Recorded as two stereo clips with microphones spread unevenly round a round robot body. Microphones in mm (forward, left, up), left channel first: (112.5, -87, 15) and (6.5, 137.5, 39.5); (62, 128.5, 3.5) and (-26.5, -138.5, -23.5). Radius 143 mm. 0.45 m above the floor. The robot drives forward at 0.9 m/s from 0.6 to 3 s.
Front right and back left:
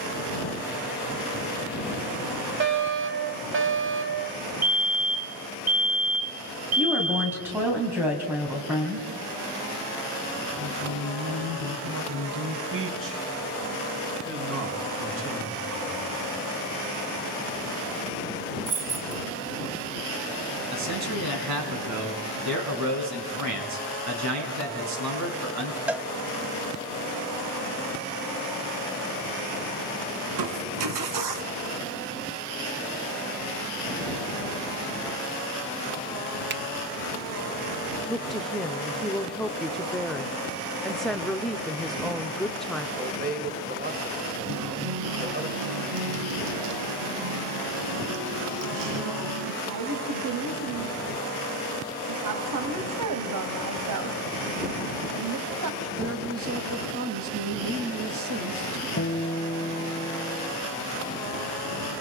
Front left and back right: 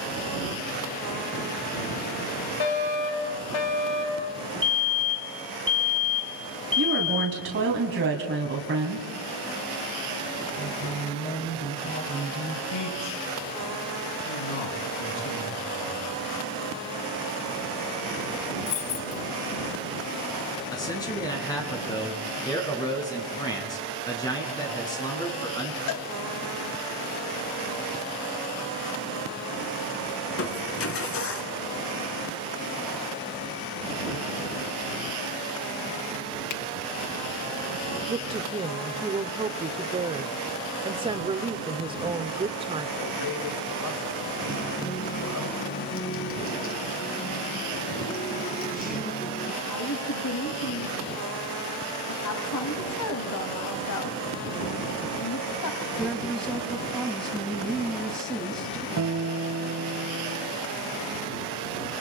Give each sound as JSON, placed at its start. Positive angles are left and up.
{"t": 2.6, "sound": "a fire alarm", "azimuth_deg": 70, "distance_m": 4.5}
{"t": 4.6, "sound": "a fire alarm", "azimuth_deg": 165, "distance_m": 2.5}
{"t": 6.8, "sound": "a woman speaking", "azimuth_deg": -160, "distance_m": 3.0}
{"t": 10.6, "sound": "a woman speaking", "azimuth_deg": 130, "distance_m": 1.9}
{"t": 12.7, "sound": "a man speaking", "azimuth_deg": 80, "distance_m": 6.0}
{"t": 18.7, "sound": "keys jangling", "azimuth_deg": 55, "distance_m": 1.0}
{"t": 20.7, "sound": "a man speaking", "azimuth_deg": 150, "distance_m": 5.5}
{"t": 25.9, "sound": "a cowbell", "azimuth_deg": 30, "distance_m": 1.4}
{"t": 30.3, "sound": "crushing", "azimuth_deg": 120, "distance_m": 2.5}
{"t": 36.5, "sound": "a finger snap", "azimuth_deg": 75, "distance_m": 0.7}
{"t": 38.1, "sound": "a woman speaking", "azimuth_deg": -140, "distance_m": 0.7}
{"t": 43.0, "sound": "a man speaking", "azimuth_deg": 60, "distance_m": 2.5}
{"t": 44.5, "sound": "a guitar", "azimuth_deg": 135, "distance_m": 2.5}
{"t": 49.6, "sound": "a woman speaking", "azimuth_deg": 110, "distance_m": 2.5}
{"t": 56.0, "sound": "a woman speaking", "azimuth_deg": 160, "distance_m": 2.0}
{"t": 59.0, "sound": "a guitar", "azimuth_deg": -125, "distance_m": 1.5}